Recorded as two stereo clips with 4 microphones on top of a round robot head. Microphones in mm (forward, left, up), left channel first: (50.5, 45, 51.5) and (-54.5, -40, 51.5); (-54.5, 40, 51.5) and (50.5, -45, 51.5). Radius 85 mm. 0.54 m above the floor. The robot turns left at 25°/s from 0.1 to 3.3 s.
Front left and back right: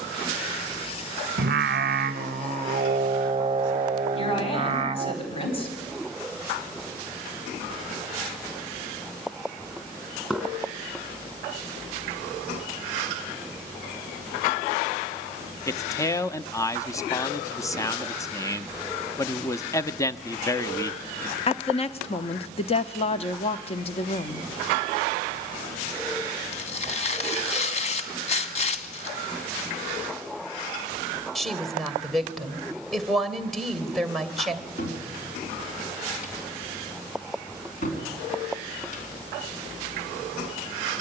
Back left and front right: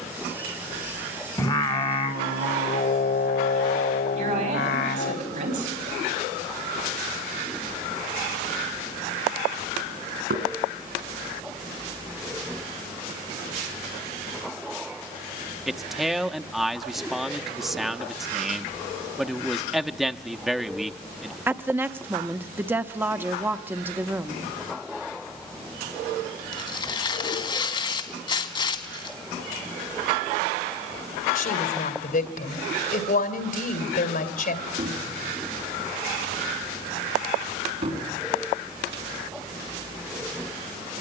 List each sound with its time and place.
1.4 s singing: 150° right, 0.7 m; by 5.2 s 160° left, 0.7 m
4.2 s a woman speaking: 10° right, 4.5 m
10.3 s knocking: 50° right, 4 m
15.7 s a man speaking: 45° left, 0.7 m
21.5 s a woman speaking: 30° left, 0.8 m
26.5 s tearing paper: 80° left, 1.3 m
31.4 s a woman speaking: 125° left, 2 m
34.8 s a cupboard door: 5° left, 3.5 m